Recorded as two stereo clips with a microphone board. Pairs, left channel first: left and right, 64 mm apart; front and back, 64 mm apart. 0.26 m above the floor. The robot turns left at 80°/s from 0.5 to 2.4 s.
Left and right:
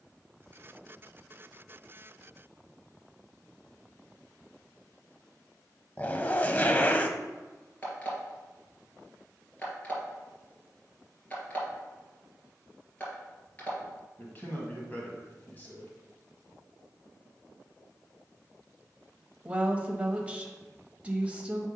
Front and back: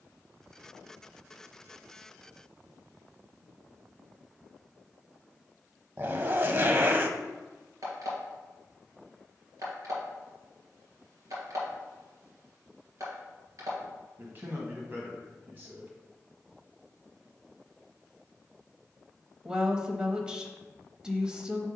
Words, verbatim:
It cannot be better, he said. Well, Savélich, do you still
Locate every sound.
6.0 s a zipper: 145° left, 0.5 m
7.8 s an alarm clock: 155° left, 2.5 m
14.2 s a man speaking: 140° left, 1.4 m
19.4 s a woman speaking: 120° right, 0.9 m